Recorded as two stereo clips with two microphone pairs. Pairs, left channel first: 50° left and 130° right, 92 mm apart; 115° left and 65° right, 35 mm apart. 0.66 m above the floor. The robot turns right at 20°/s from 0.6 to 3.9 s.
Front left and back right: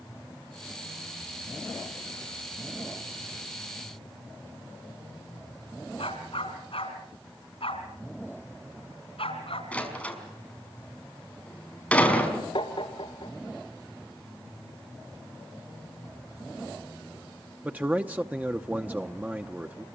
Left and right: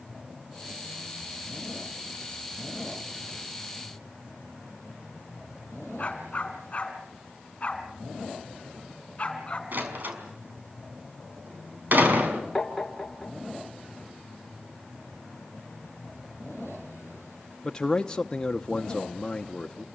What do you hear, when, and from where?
6.0 s a dog barking: 60° left, 3.5 m
9.7 s a door slam: 30° right, 5 m
12.6 s tapping: 30° left, 2.5 m
17.6 s a man speaking: 165° left, 0.7 m